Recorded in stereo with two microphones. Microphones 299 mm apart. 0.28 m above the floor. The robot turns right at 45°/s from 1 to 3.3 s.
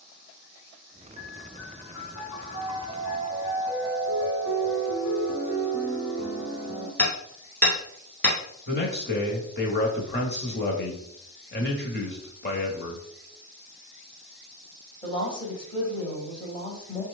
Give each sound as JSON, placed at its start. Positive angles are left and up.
{"t": 1.2, "sound": "a piano", "azimuth_deg": 50, "distance_m": 2.0}
{"t": 7.0, "sound": "hammering", "side_deg": 5, "distance_m": 1.6}
{"t": 8.7, "sound": "a man speaking", "side_deg": 35, "distance_m": 1.1}
{"t": 15.0, "sound": "a woman speaking", "side_deg": 15, "distance_m": 1.3}